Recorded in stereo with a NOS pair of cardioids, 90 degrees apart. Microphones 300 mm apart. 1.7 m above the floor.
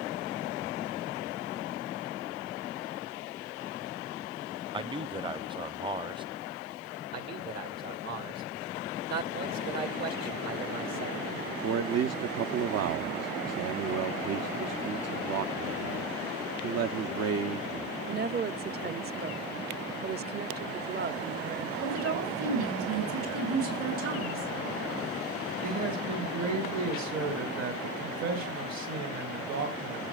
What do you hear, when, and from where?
4.7 s a man speaking: 15° right, 0.7 m
7.1 s a man speaking: 60° right, 2.5 m
11.6 s a man speaking: 60° right, 0.7 m
18.1 s a woman speaking: 35° right, 0.7 m
21.8 s a woman speaking: 65° right, 9 m
25.6 s a man speaking: 65° right, 6 m